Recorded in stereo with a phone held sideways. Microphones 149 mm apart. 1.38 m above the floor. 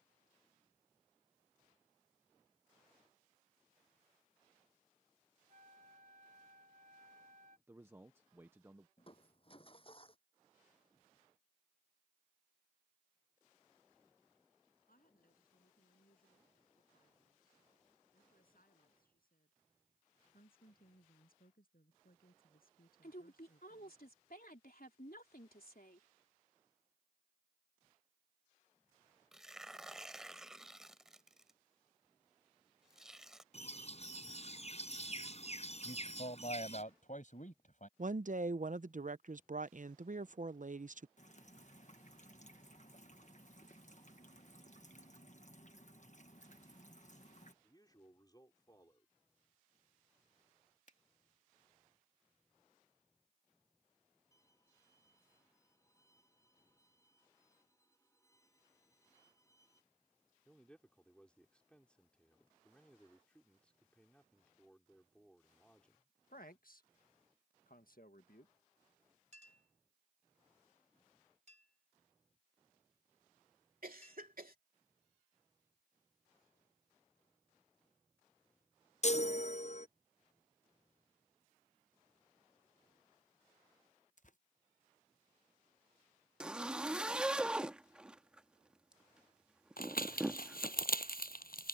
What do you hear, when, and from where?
5.5 s a flute: 70° right (ahead or behind)
7.7 s a man speaking: 15° right (ahead or behind)
9.0 s crushing: 40° left (ahead or behind)
14.9 s a woman speaking: 75° left (ahead or behind)
20.3 s a woman speaking: 80° left
23.0 s a woman speaking: 85° left
29.3 s tearing paper: 5° right (ahead or behind)
33.5 s a bird: 45° left (ahead or behind)
35.8 s a man speaking: 60° left (ahead or behind)
38.0 s a woman speaking: 60° right (ahead or behind)
41.2 s dripping: 55° left (ahead or behind)
47.6 s a man speaking: 25° left (ahead or behind)
50.9 s a finger snap: 55° left (ahead or behind)
54.3 s a violin: 20° left (ahead or behind)
60.5 s a man speaking: 5° left (ahead or behind)
66.3 s a man speaking: 75° left (ahead or behind)
69.3 s a clink: 55° right (ahead or behind)
73.8 s a cough: 75° right (ahead or behind)
79.0 s a chime: 50° left (ahead or behind)
84.2 s tearing paper: 60° left (ahead or behind)
86.4 s a zipper: 5° right (ahead or behind)
89.8 s crumpling: 80° left